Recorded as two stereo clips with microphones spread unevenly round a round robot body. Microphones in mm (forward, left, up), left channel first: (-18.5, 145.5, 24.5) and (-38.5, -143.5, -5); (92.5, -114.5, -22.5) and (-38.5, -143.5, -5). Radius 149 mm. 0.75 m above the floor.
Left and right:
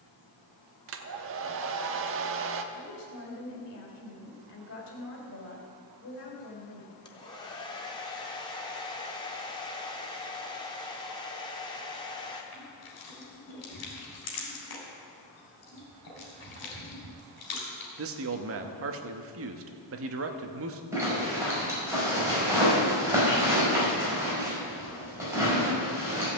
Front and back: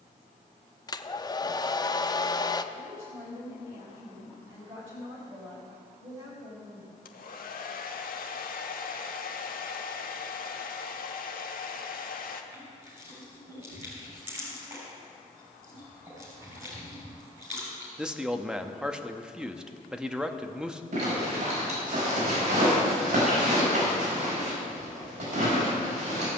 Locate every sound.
0.9 s a hair dryer: 50° right, 0.7 m
2.7 s a woman speaking: 120° left, 3.5 m
7.0 s a hair dryer: 10° left, 0.9 m
12.5 s crushing: 125° left, 3.5 m
18.0 s a man speaking: 75° right, 1.0 m
20.9 s a zipper: 175° right, 5 m